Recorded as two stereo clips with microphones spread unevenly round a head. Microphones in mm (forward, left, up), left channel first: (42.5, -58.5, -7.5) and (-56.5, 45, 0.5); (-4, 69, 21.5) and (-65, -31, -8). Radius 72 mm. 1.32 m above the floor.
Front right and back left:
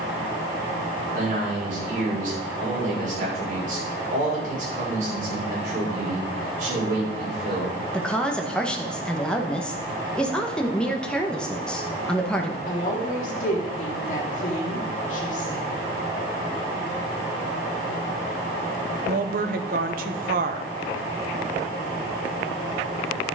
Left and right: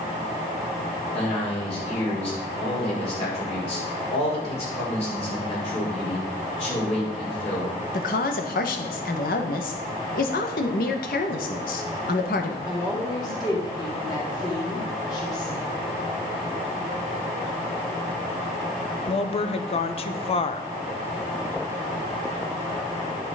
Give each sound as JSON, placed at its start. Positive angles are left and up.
{"t": 1.1, "sound": "a man speaking", "azimuth_deg": 90, "distance_m": 5.5}
{"t": 7.9, "sound": "a woman speaking", "azimuth_deg": 40, "distance_m": 1.0}
{"t": 12.7, "sound": "a woman speaking", "azimuth_deg": -5, "distance_m": 2.0}
{"t": 19.1, "sound": "a woman speaking", "azimuth_deg": 100, "distance_m": 0.9}